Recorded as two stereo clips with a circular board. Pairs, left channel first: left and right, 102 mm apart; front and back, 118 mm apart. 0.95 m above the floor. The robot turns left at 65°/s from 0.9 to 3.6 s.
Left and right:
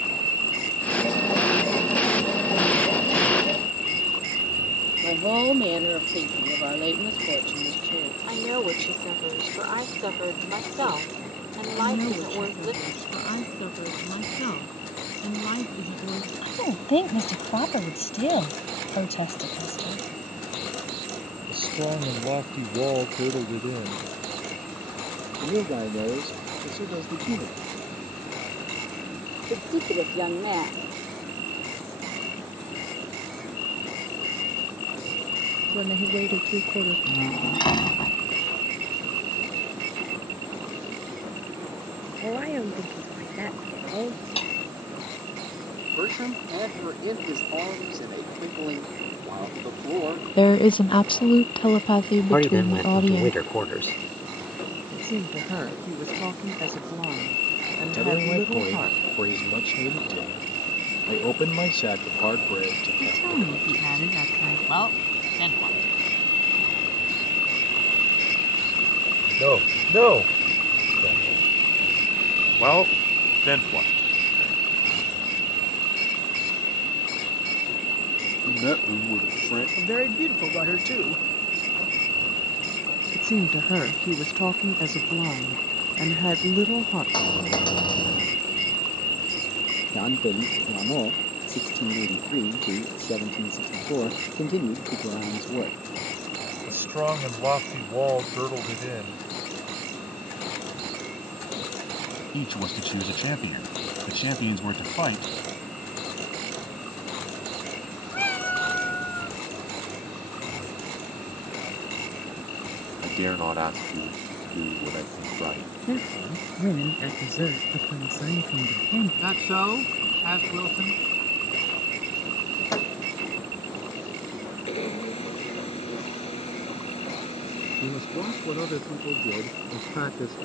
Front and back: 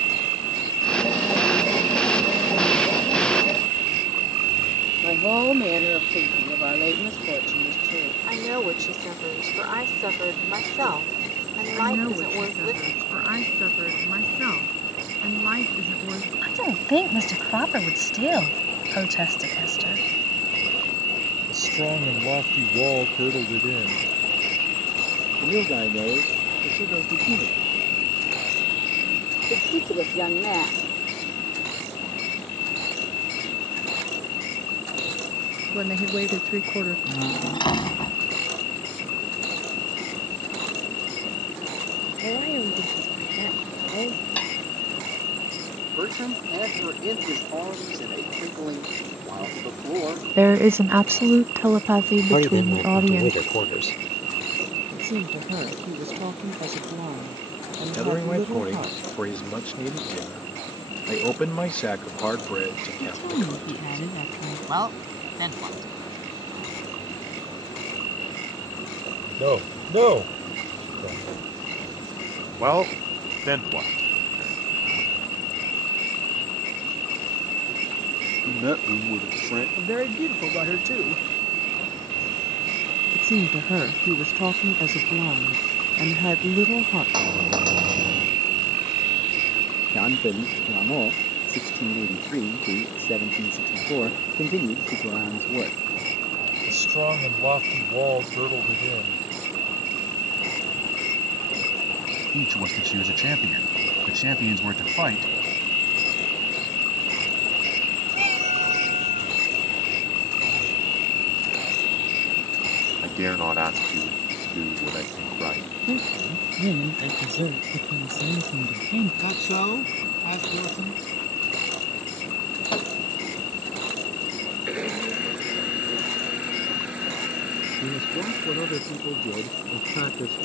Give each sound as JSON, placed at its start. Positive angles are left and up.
{"t": 5.0, "sound": "a woman speaking", "azimuth_deg": -120}
{"t": 8.2, "sound": "a woman speaking", "azimuth_deg": -120}
{"t": 11.7, "sound": "a woman speaking", "azimuth_deg": 110}
{"t": 16.4, "sound": "a woman speaking", "azimuth_deg": 90}
{"t": 21.5, "sound": "a man speaking", "azimuth_deg": -120}
{"t": 25.4, "sound": "a man speaking", "azimuth_deg": -110}
{"t": 29.5, "sound": "a woman speaking", "azimuth_deg": -55}
{"t": 35.7, "sound": "a woman speaking", "azimuth_deg": -95}
{"t": 37.1, "sound": "a door slam", "azimuth_deg": 50}
{"t": 42.2, "sound": "a woman speaking", "azimuth_deg": -15}
{"t": 44.4, "sound": "a snare drum", "azimuth_deg": 80}
{"t": 46.0, "sound": "a man speaking", "azimuth_deg": -130}
{"t": 50.4, "sound": "a woman speaking", "azimuth_deg": 115}
{"t": 52.3, "sound": "a man speaking", "azimuth_deg": 20}
{"t": 54.9, "sound": "a woman speaking", "azimuth_deg": -155}
{"t": 57.9, "sound": "a man speaking", "azimuth_deg": 80}
{"t": 63.0, "sound": "a woman speaking", "azimuth_deg": 0}
{"t": 64.7, "sound": "a man speaking", "azimuth_deg": 125}
{"t": 69.4, "sound": "a man speaking", "azimuth_deg": -155}
{"t": 72.6, "sound": "a man speaking", "azimuth_deg": 140}
{"t": 78.5, "sound": "a man speaking", "azimuth_deg": 130}
{"t": 79.8, "sound": "a man speaking", "azimuth_deg": 165}
{"t": 83.1, "sound": "a woman speaking", "azimuth_deg": 155}
{"t": 87.1, "sound": "a dropped coin", "azimuth_deg": 130}
{"t": 89.9, "sound": "a man speaking", "azimuth_deg": 75}
{"t": 96.7, "sound": "a man speaking", "azimuth_deg": -160}
{"t": 102.3, "sound": "a man speaking", "azimuth_deg": 125}
{"t": 108.1, "sound": "a cat meowing", "azimuth_deg": 160}
{"t": 113.0, "sound": "a man speaking", "azimuth_deg": -115}
{"t": 115.9, "sound": "a woman speaking", "azimuth_deg": 155}
{"t": 119.2, "sound": "a man speaking", "azimuth_deg": -15}
{"t": 122.7, "sound": "a microwave", "azimuth_deg": 40}
{"t": 124.7, "sound": "a blender", "azimuth_deg": 100}
{"t": 127.8, "sound": "a man speaking", "azimuth_deg": 40}